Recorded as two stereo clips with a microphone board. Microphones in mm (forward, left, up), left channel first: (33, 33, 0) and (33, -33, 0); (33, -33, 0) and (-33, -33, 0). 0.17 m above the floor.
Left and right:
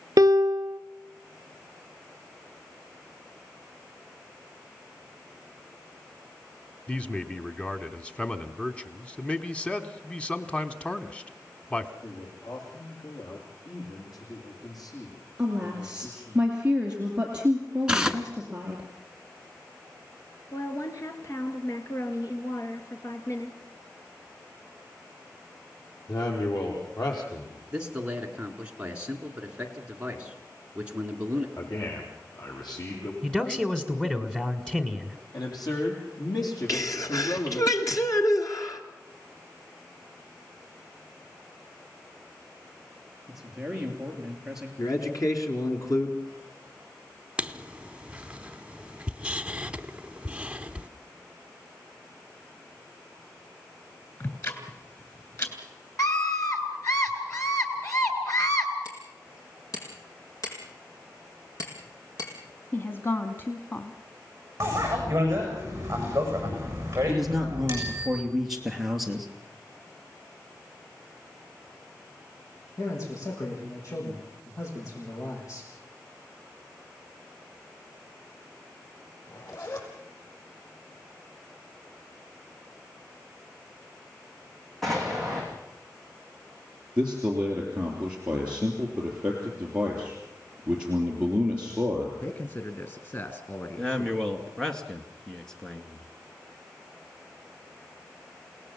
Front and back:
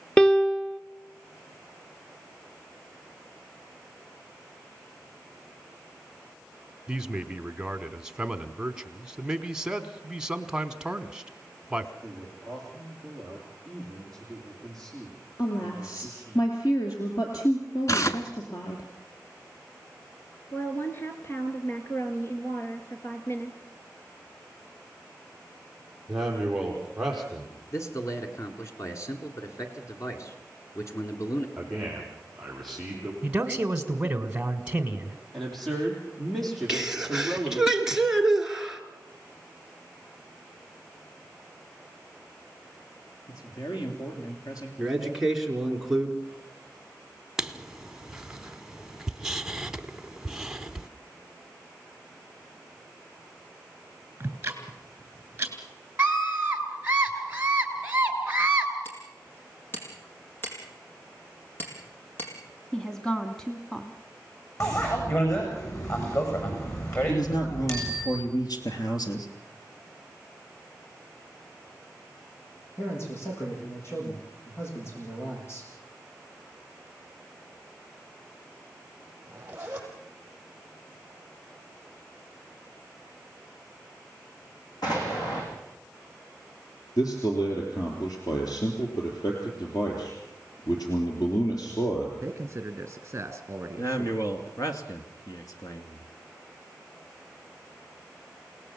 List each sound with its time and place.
0.2 s a piano: 75° right, 0.7 m
6.9 s a man speaking: 125° left, 1.1 m
12.0 s a man speaking: 80° left, 10 m
15.4 s a woman speaking: 15° right, 2.5 m
17.9 s tearing paper: 15° right, 1.2 m
20.5 s a woman speaking: 50° left, 3 m
26.1 s a man speaking: 100° left, 6 m
27.7 s a man speaking: 25° right, 2.5 m
31.6 s a man speaking: 90° left, 7 m
33.2 s a man speaking: 145° left, 1.2 m
35.3 s a man speaking: 85° left, 6.5 m
36.7 s a sneeze: 100° left, 2 m
43.3 s a man speaking: 10° right, 4 m
44.8 s a man speaking: 100° left, 3 m
47.4 s writing: 120° right, 0.7 m
54.2 s ticking: 130° left, 3 m
56.0 s a scream: 115° left, 3 m
58.9 s hammering: 60° left, 4.5 m
62.7 s a woman speaking: 75° left, 1.3 m
64.6 s a bicycle bell: 40° right, 7.5 m
67.1 s a man speaking: 5° right, 3 m
72.8 s a man speaking: 50° left, 6.5 m
79.2 s a zipper: 115° left, 6 m
84.8 s an explosion: straight ahead, 7 m
87.0 s a man speaking: 15° right, 3.5 m
92.2 s a man speaking: 135° left, 3 m
93.8 s a man speaking: 10° left, 2 m